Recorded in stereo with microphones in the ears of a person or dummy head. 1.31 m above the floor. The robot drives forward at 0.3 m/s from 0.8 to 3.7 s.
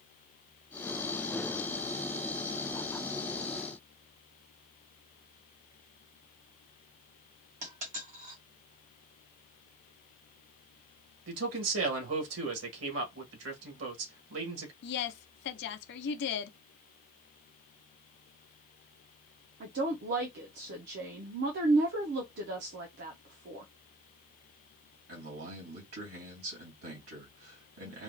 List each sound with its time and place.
7.6 s a dropped coin: 45° right (ahead or behind), 2.0 m
11.3 s a man speaking: 90° right, 1.6 m
14.8 s a woman speaking: 65° left (ahead or behind), 0.7 m
19.6 s a woman speaking: 60° right (ahead or behind), 0.6 m
25.1 s a man speaking: 80° right, 2.5 m